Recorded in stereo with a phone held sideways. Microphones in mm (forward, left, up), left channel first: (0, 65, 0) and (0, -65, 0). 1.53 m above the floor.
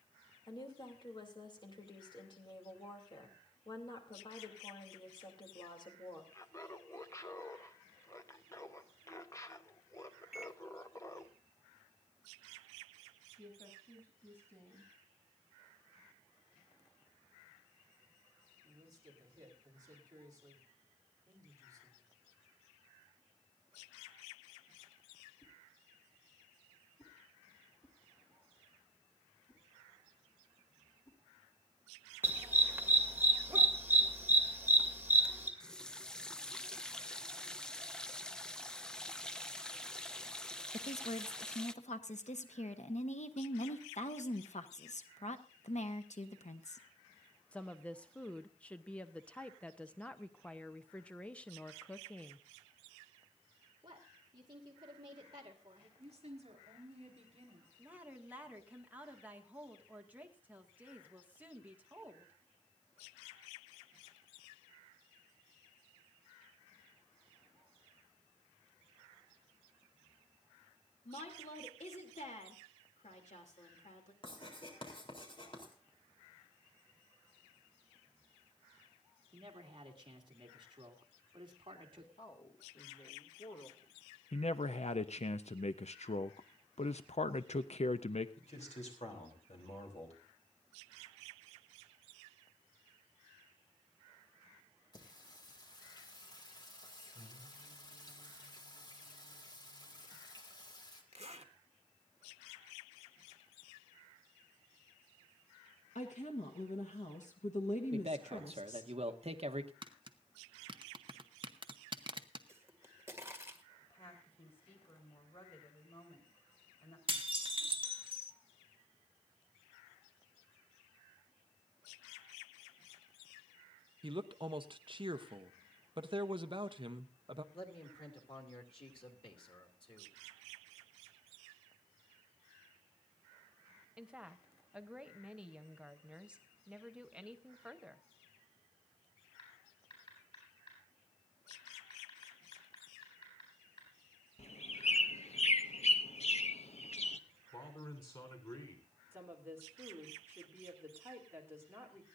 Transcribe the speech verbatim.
A new factor was thus introduced into naval warfare, one not provided for in the accepted laws of war. You better watch out. I can come and get you whenever I... The effective listening means get the hit, and said curiously, when did you see it? With these words, King of the Foxes disappeared, and in the evening many thousand foxes brought the mare to the prince. Some of this food should be of the type that does not require refrigeration or cooking. What? You think you could have made it better for him? These things are only a beginning. Ladder, ladder, come out of thy hold, or Drakestail's days will soon be told. My blood isn't bad, cried Jocelyn proudly. He never had a chance to make a stroke, but his partner took oh, He never had a chance to make a stroke, but his partner took care to make. He kissed his frown and marveled. I cannot live in a house with the lady mistrusts. We beg, kind sir, that you will take every... The path became steeper and more rugged every moment, and that... He looked almost cheerful, but there was about him about... Let me imprint upon your cheeks a baser or two. In fact, a great many young gardeners never do anything further. Father and son agree. Some of this food should be of the type that does not require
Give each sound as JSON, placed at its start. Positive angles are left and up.
{"t": 0.5, "sound": "a woman speaking", "side_deg": 40, "distance_m": 3.0}
{"t": 6.3, "sound": "laughter", "side_deg": 25, "distance_m": 0.8}
{"t": 10.3, "sound": "a microwave", "side_deg": 0, "distance_m": 0.7}
{"t": 13.3, "sound": "a woman speaking", "side_deg": 15, "distance_m": 8.5}
{"t": 18.6, "sound": "a man speaking", "side_deg": -30, "distance_m": 4.5}
{"t": 25.4, "sound": "a whoosh", "side_deg": 35, "distance_m": 2.5}
{"t": 32.2, "sound": "a dog barking", "side_deg": -15, "distance_m": 2.0}
{"t": 35.6, "sound": "a running tap", "side_deg": 5, "distance_m": 0.6}
{"t": 40.7, "sound": "a woman speaking", "side_deg": 70, "distance_m": 1.1}
{"t": 47.5, "sound": "a woman speaking", "side_deg": 10, "distance_m": 0.7}
{"t": 53.8, "sound": "a woman speaking", "side_deg": -40, "distance_m": 2.0}
{"t": 56.0, "sound": "a woman speaking", "side_deg": -55, "distance_m": 5.0}
{"t": 57.8, "sound": "a woman speaking", "side_deg": -15, "distance_m": 1.9}
{"t": 71.0, "sound": "a woman speaking", "side_deg": 70, "distance_m": 3.0}
{"t": 74.2, "sound": "writing", "side_deg": 45, "distance_m": 3.5}
{"t": 79.3, "sound": "a man speaking", "side_deg": -40, "distance_m": 3.0}
{"t": 82.2, "sound": "a man speaking", "side_deg": 75, "distance_m": 2.5}
{"t": 84.3, "sound": "a man speaking", "side_deg": 60, "distance_m": 0.5}
{"t": 88.4, "sound": "a man speaking", "side_deg": 65, "distance_m": 3.5}
{"t": 94.9, "sound": "singing", "side_deg": 35, "distance_m": 2.5}
{"t": 101.1, "sound": "a zipper", "side_deg": -55, "distance_m": 1.3}
{"t": 106.0, "sound": "a woman speaking", "side_deg": 70, "distance_m": 1.5}
{"t": 107.9, "sound": "a man speaking", "side_deg": -55, "distance_m": 1.1}
{"t": 109.8, "sound": "tapping", "side_deg": -40, "distance_m": 0.9}
{"t": 112.5, "sound": "a pop", "side_deg": -20, "distance_m": 1.7}
{"t": 113.8, "sound": "a woman speaking", "side_deg": 50, "distance_m": 4.0}
{"t": 117.1, "sound": "dishes clattering", "side_deg": -45, "distance_m": 1.2}
{"t": 124.0, "sound": "a man speaking", "side_deg": -40, "distance_m": 0.8}
{"t": 127.5, "sound": "a man speaking", "side_deg": 45, "distance_m": 2.5}
{"t": 134.0, "sound": "a woman speaking", "side_deg": -10, "distance_m": 1.0}
{"t": 139.4, "sound": "typing on a keyboard", "side_deg": 50, "distance_m": 9.5}
{"t": 144.4, "sound": "a bird", "side_deg": 60, "distance_m": 0.7}
{"t": 147.5, "sound": "a man speaking", "side_deg": 40, "distance_m": 4.0}
{"t": 149.1, "sound": "a woman speaking", "side_deg": -20, "distance_m": 3.0}